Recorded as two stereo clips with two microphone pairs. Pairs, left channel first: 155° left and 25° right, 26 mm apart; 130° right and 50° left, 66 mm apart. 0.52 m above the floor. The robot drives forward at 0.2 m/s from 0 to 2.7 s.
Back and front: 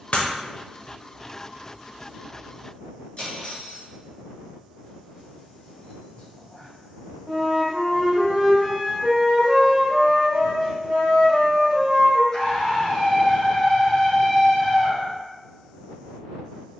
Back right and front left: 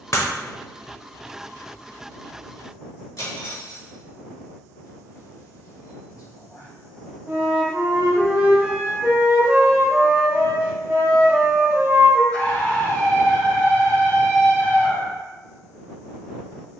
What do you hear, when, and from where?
0.1 s breaking glass: 170° right, 0.6 m
3.2 s cutlery clinking: 160° right, 1.2 m
7.3 s a flute: 55° left, 0.8 m
12.3 s a scream: straight behind, 0.7 m